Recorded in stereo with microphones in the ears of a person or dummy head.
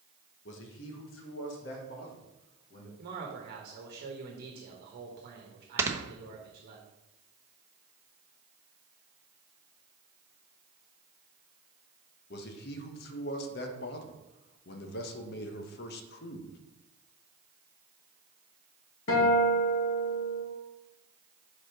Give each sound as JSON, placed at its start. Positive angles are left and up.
{"t": 0.5, "sound": "a man speaking", "side_deg": 70, "distance_m": 1.2}
{"t": 3.0, "sound": "a man speaking", "side_deg": -45, "distance_m": 1.2}
{"t": 5.8, "sound": "snoring", "side_deg": -15, "distance_m": 0.9}
{"t": 12.3, "sound": "a man speaking", "side_deg": 65, "distance_m": 1.0}
{"t": 19.1, "sound": "a guitar", "side_deg": 70, "distance_m": 2.0}